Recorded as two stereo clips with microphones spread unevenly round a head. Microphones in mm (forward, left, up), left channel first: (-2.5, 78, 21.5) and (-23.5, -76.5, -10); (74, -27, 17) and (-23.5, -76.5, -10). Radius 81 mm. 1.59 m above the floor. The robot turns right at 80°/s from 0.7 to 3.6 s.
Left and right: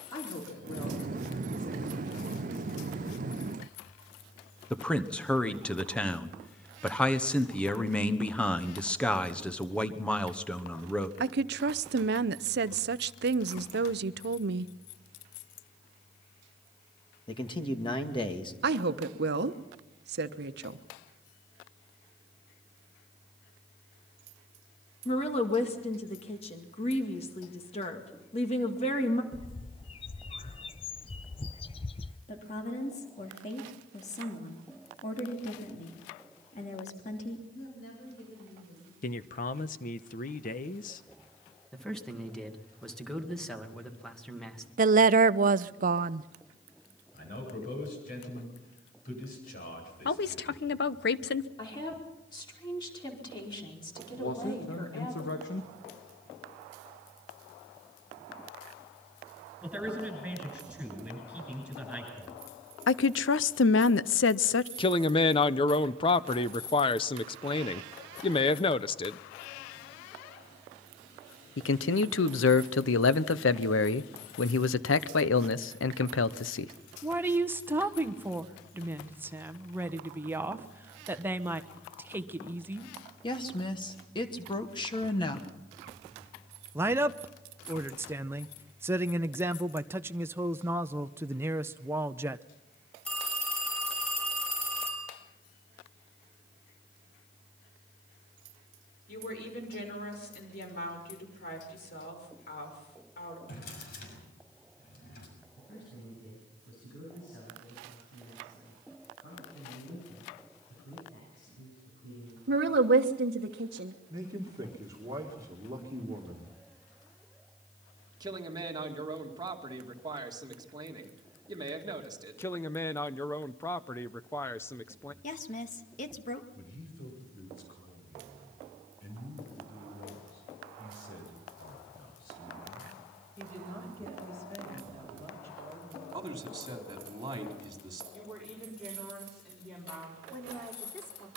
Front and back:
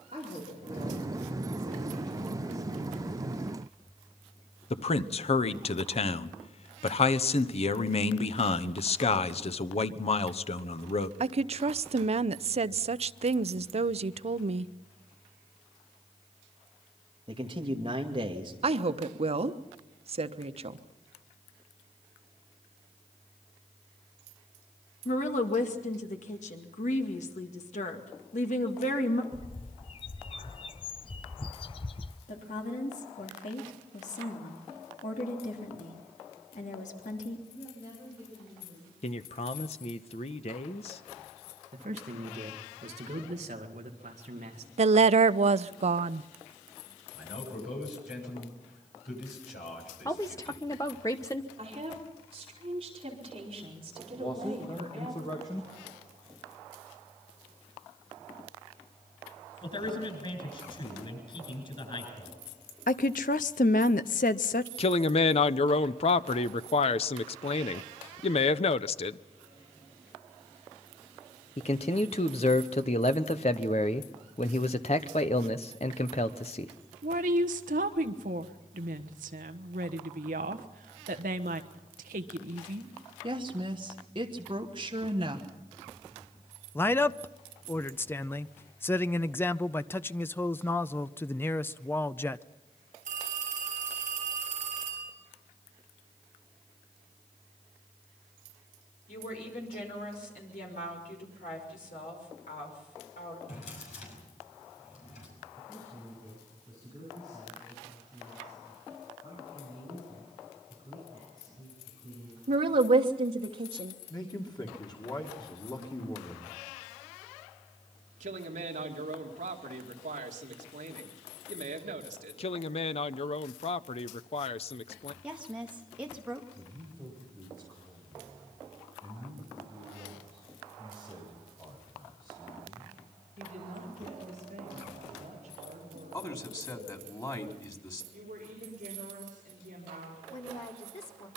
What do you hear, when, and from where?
0.1 s a woman speaking: 150° left, 5 m; by 2.3 s 80° right, 5 m
4.7 s a man speaking: 5° right, 1.1 m
11.2 s a woman speaking: 120° right, 0.6 m
17.3 s a man speaking: 145° left, 2 m
18.6 s a woman speaking: 120° right, 1.2 m
25.1 s a woman speaking: 30° left, 2 m
29.3 s a bird: 40° left, 0.6 m
32.3 s a woman speaking: 35° left, 3 m
37.5 s a woman speaking: 75° left, 8 m
39.0 s a man speaking: 50° left, 0.9 m
41.7 s a man speaking: 170° left, 2 m
44.8 s a woman speaking: 135° right, 0.7 m
47.1 s a man speaking: 45° left, 9.5 m
50.0 s a woman speaking: 95° left, 0.9 m
51.6 s a woman speaking: 145° left, 5 m
54.2 s a man speaking: 95° left, 1.9 m
59.6 s a man speaking: 10° right, 10 m
62.9 s a woman speaking: 65° left, 0.6 m
64.8 s a man speaking: 30° left, 0.6 m
71.6 s a man speaking: 80° left, 0.8 m
77.0 s a woman speaking: 175° right, 1.2 m
83.2 s a woman speaking: 140° left, 1.1 m
86.8 s a man speaking: 15° right, 0.5 m
93.0 s a phone ringing: 165° left, 6.5 m
99.1 s a woman speaking: 45° left, 6 m
103.5 s a drawer: 50° left, 6.5 m
105.6 s a man speaking: 90° left, 9.5 m
112.5 s a woman speaking: 125° right, 1.2 m
114.1 s a man speaking: 25° right, 2.5 m
118.2 s a man speaking: 165° right, 2.5 m
122.4 s a man speaking: 10° left, 0.6 m
125.2 s a woman speaking: 120° left, 1.7 m
126.5 s a man speaking: 100° left, 8 m
133.4 s a woman speaking: 155° left, 9 m
136.1 s a man speaking: 25° right, 3.5 m
138.1 s a woman speaking: 175° left, 6 m
140.3 s a woman speaking: 5° left, 4 m